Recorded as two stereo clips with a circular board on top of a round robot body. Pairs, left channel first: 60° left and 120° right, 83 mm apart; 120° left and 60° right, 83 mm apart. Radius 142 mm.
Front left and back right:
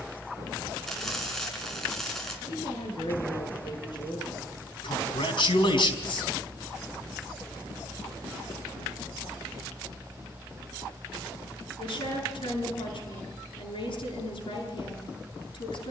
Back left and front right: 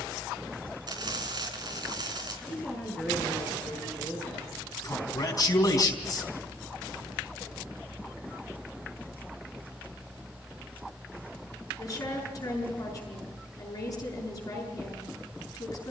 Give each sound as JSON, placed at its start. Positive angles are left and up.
{"t": 0.9, "sound": "frying", "azimuth_deg": -25, "distance_m": 3.5}
{"t": 2.5, "sound": "a woman speaking", "azimuth_deg": 30, "distance_m": 8.5}
{"t": 4.8, "sound": "a man speaking", "azimuth_deg": 75, "distance_m": 4.0}
{"t": 11.8, "sound": "a woman speaking", "azimuth_deg": 65, "distance_m": 6.5}